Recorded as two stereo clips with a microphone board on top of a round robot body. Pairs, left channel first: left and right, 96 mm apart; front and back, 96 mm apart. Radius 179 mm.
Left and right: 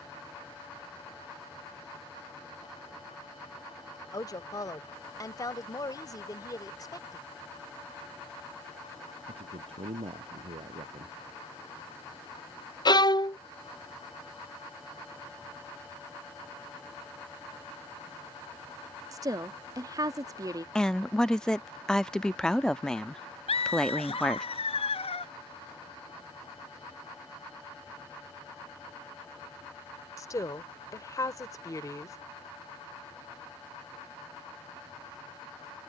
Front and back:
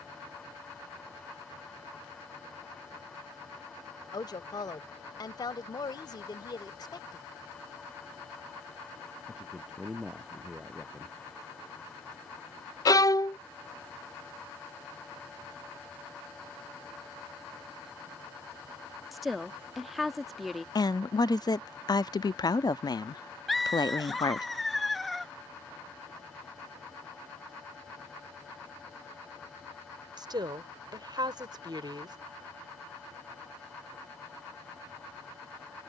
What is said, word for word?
Ojo followed, and found it more easy than he had expected. That's a good twenty miles from here, I reckon. Still, it has its beauty. And what is it I've to be proud of, ma'am? Politely inquired. Still, it has its beauties.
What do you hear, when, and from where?
4.1 s a woman speaking: 40° left
9.3 s a man speaking: 100° right
12.8 s a violin: 50° left
19.1 s a woman speaking: 90° right
20.8 s a woman speaking: 10° left
23.5 s laughter: 90° left
30.2 s a woman speaking: 145° left